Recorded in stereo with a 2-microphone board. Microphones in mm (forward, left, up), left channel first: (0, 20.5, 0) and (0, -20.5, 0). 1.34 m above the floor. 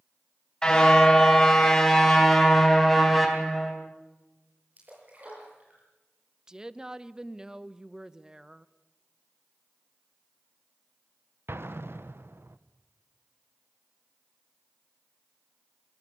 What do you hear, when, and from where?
0.6 s a car horn: 15° left (ahead or behind), 4.5 m; by 3.7 s 5° right (ahead or behind), 4.5 m
4.8 s a splash: 40° right (ahead or behind), 8.5 m
6.5 s a woman speaking: 15° right (ahead or behind), 0.8 m
11.5 s an explosion: 70° right (ahead or behind), 0.9 m